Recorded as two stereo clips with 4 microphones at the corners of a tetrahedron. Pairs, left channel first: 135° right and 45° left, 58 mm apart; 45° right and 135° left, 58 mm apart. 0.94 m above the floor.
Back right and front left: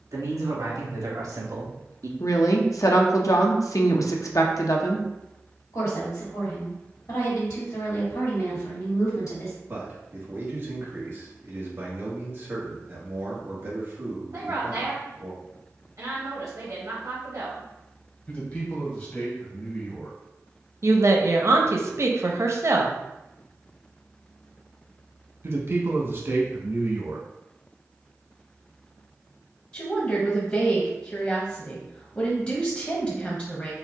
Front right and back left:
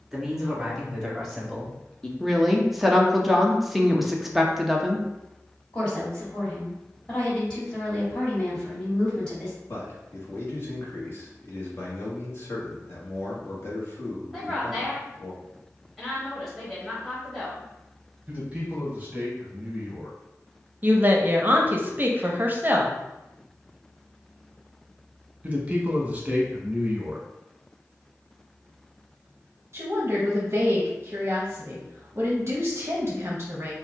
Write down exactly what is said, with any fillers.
The means of arriving thither are simple. "Really?" said Uncle John, seeing it was expected of him. Of course I would support him, but I have been too thoroughly a party man for a new movement of this. But if wages increase, it is by no means certain that more or better food will They be brought found. that, or and I noticed they did not like the going. To the people of the state of New York. You let your auntie speak for herself. To the people of the state of New York. She wondered with a vague curiosity what induced him to come to the Raymonds.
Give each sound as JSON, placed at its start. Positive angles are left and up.
{"t": 0.1, "sound": "a man speaking", "azimuth_deg": 45, "distance_m": 1.9}
{"t": 2.2, "sound": "a woman speaking", "azimuth_deg": -140, "distance_m": 0.7}
{"t": 5.7, "sound": "a woman speaking", "azimuth_deg": -115, "distance_m": 1.8}
{"t": 9.7, "sound": "a man speaking", "azimuth_deg": 0, "distance_m": 1.4}
{"t": 14.3, "sound": "a woman speaking", "azimuth_deg": 40, "distance_m": 1.4}
{"t": 18.3, "sound": "a man speaking", "azimuth_deg": 175, "distance_m": 1.1}
{"t": 20.8, "sound": "a woman speaking", "azimuth_deg": 80, "distance_m": 0.6}
{"t": 25.4, "sound": "a man speaking", "azimuth_deg": 75, "distance_m": 1.0}
{"t": 29.7, "sound": "a woman speaking", "azimuth_deg": 160, "distance_m": 0.8}